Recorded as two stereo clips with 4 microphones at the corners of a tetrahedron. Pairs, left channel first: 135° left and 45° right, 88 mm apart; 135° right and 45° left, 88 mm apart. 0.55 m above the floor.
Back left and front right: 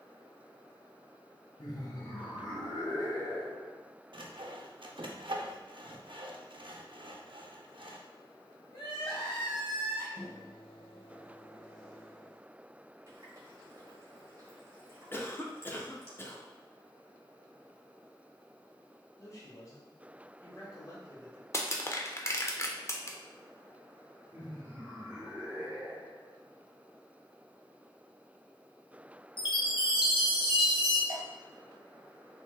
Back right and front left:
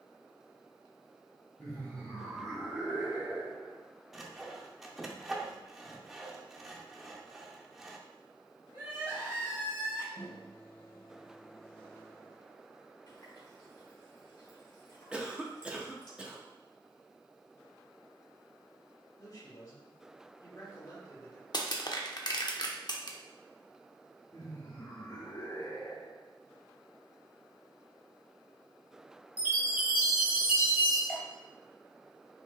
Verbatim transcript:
She wasn't. He recollected it.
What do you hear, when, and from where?
1.6 s laughter: 155° left, 1.8 m; by 3.8 s 110° left, 1.9 m
4.1 s sawing: 40° right, 0.5 m
8.7 s crying: 110° left, 1.3 m
10.2 s a microwave: 150° left, 1.7 m
13.1 s a running tap: 100° right, 2 m
15.1 s a cough: 110° left, 0.6 m
19.2 s a man speaking: straight behind, 1.7 m
21.5 s crushing: 170° right, 0.5 m
24.3 s laughter: 110° right, 1.1 m
29.4 s a chime: 120° left, 1.2 m
31.1 s dripping: 60° right, 1.1 m